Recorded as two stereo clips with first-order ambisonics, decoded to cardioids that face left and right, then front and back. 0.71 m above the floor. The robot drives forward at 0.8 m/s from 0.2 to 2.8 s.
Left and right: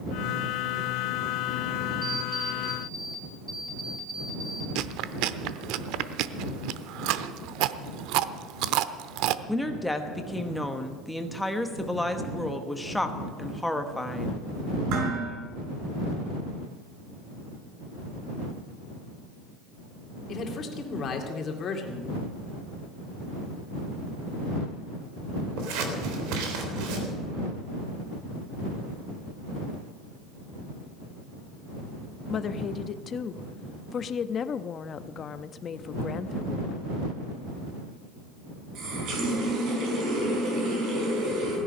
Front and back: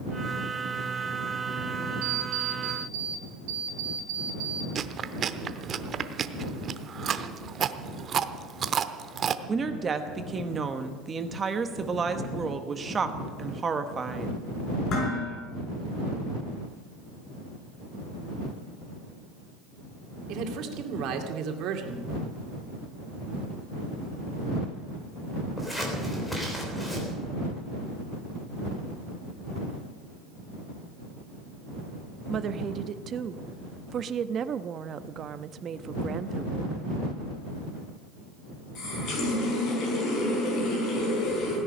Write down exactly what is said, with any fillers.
When her death became known, the entire civilized world was shocked and horrified. It had first given rise to his aversion. Mother hated it too, for she had never worn out the garments made for Granther war.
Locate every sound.
2.0 s an alarm clock: 165° right, 2.5 m; by 4.7 s 170° right, 3 m
4.8 s chewing: 120° right, 0.7 m
9.5 s a woman speaking: 170° left, 1.0 m
14.9 s dishes clattering: 55° right, 6 m
20.3 s a man speaking: 145° left, 2 m
25.6 s scissors: 85° right, 3.5 m
32.3 s a woman speaking: 140° left, 0.6 m
38.8 s a running tap: 45° right, 5 m